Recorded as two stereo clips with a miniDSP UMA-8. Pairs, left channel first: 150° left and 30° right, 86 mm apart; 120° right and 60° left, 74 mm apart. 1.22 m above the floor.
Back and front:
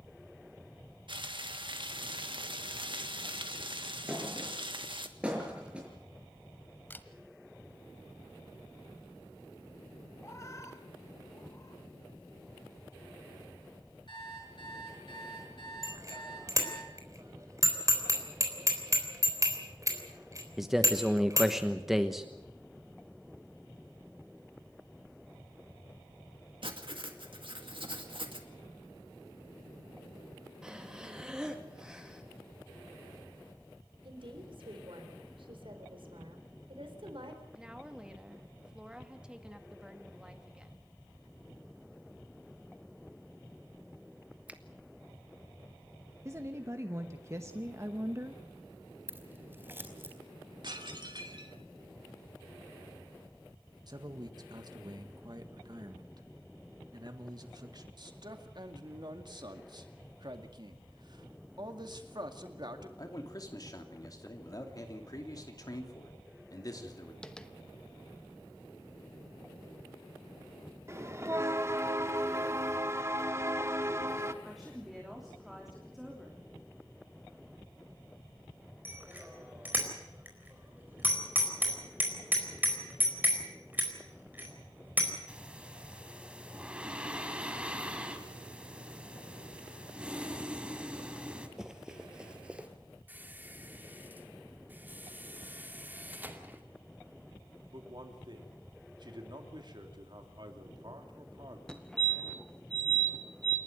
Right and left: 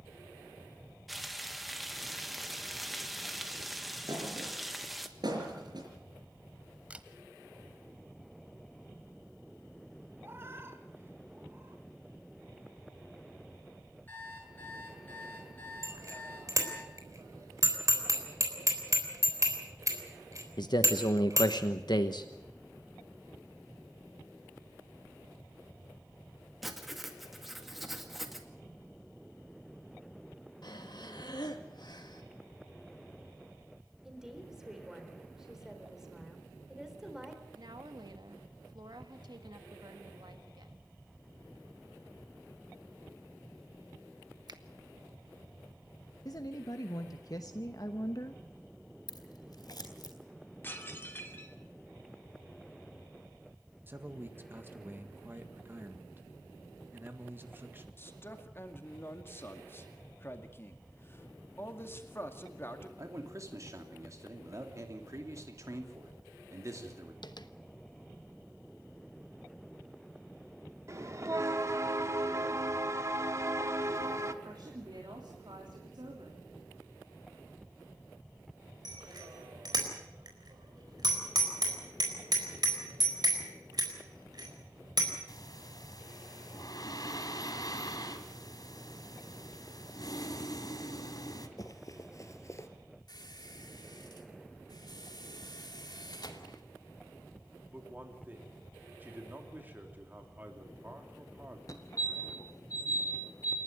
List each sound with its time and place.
1.1 s frying: 30° right, 1.6 m
4.1 s a thud: 45° left, 5 m
6.9 s a camera shutter: 110° left, 1.1 m
10.2 s a cat meowing: 105° left, 1.7 m
14.1 s an alarm clock: 175° left, 8 m
15.8 s a bicycle bell: 20° left, 3.5 m
20.6 s a man speaking: 115° right, 1.1 m
26.6 s writing: 25° right, 2 m
30.6 s breathing: 110° right, 2 m
34.0 s a woman speaking: 20° right, 4 m
37.5 s a woman speaking: 50° left, 1.9 m
44.5 s a finger snap: 45° left, 1.4 m
46.2 s a woman speaking: 85° right, 1.0 m
49.1 s scissors: 95° right, 4 m
50.6 s dishes clattering: 60° right, 2.0 m
53.9 s a man speaking: straight ahead, 1.8 m
58.0 s a man speaking: 65° right, 2 m
63.0 s a man speaking: 105° left, 2.5 m
67.2 s tapping: 130° right, 0.9 m
70.9 s a bell: 25° left, 1.2 m
74.4 s a woman speaking: 55° left, 3 m
78.8 s a bicycle bell: 40° left, 4.5 m
85.3 s breathing: 105° right, 1.9 m
91.6 s running footsteps: 115° right, 1.9 m; by 92.7 s 100° right, 1.6 m
93.1 s a squeak: 100° right, 2.5 m
97.7 s a man speaking: 5° right, 3 m
101.7 s a fire alarm: 130° right, 2.0 m